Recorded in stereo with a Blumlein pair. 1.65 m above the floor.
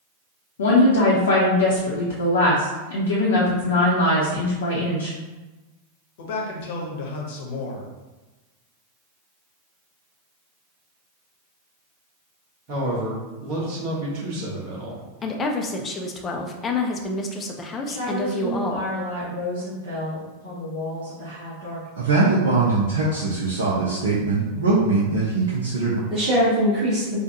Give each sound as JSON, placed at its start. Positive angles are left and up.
{"t": 0.6, "sound": "a woman speaking", "azimuth_deg": 65, "distance_m": 0.8}
{"t": 6.2, "sound": "a man speaking", "azimuth_deg": 50, "distance_m": 0.9}
{"t": 12.7, "sound": "a man speaking", "azimuth_deg": -40, "distance_m": 1.7}
{"t": 15.2, "sound": "a woman speaking", "azimuth_deg": 20, "distance_m": 0.5}
{"t": 17.9, "sound": "a woman speaking", "azimuth_deg": -50, "distance_m": 1.4}
{"t": 22.0, "sound": "a man speaking", "azimuth_deg": -65, "distance_m": 0.7}
{"t": 26.1, "sound": "a woman speaking", "azimuth_deg": -25, "distance_m": 1.8}